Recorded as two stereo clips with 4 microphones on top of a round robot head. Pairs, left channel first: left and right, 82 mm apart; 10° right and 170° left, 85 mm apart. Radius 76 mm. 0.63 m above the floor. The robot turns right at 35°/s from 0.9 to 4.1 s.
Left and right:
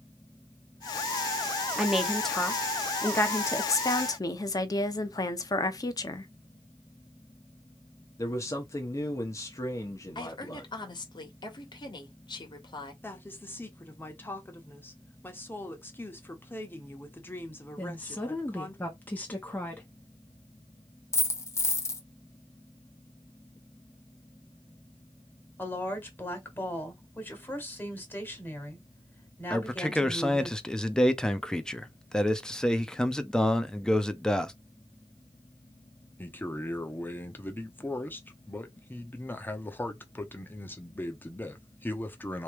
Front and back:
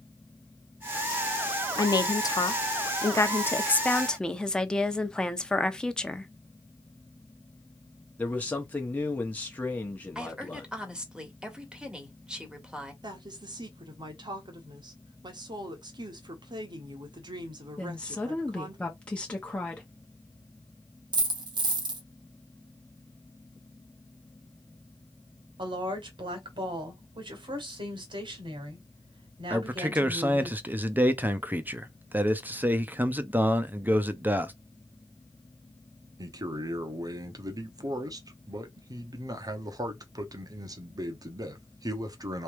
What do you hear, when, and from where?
1.8 s a woman speaking: 10° right, 0.9 m; by 6.3 s 70° left, 0.9 m
8.2 s a man speaking: 55° left, 1.1 m
10.2 s a woman speaking: 95° left, 1.7 m
13.0 s a woman speaking: 150° left, 1.5 m
17.8 s a woman speaking: 50° left, 1.1 m
21.1 s a dropped coin: 145° left, 1.0 m
25.6 s a woman speaking: 155° left, 2 m
29.5 s a man speaking: 160° left, 0.7 m
36.2 s a man speaking: 150° left, 1.1 m